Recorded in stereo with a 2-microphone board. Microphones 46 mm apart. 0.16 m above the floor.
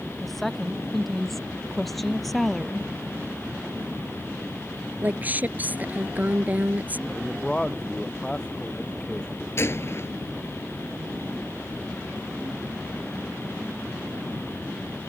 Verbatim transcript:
The second contains question of salary. Like ships that have gone down at sea. In the broad view of classical education.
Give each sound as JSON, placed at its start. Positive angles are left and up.
{"t": 0.2, "sound": "a woman speaking", "side_deg": 5}
{"t": 5.0, "sound": "a woman speaking", "side_deg": -35}
{"t": 7.1, "sound": "a man speaking", "side_deg": 20}
{"t": 9.6, "sound": "a gunshot", "side_deg": 60}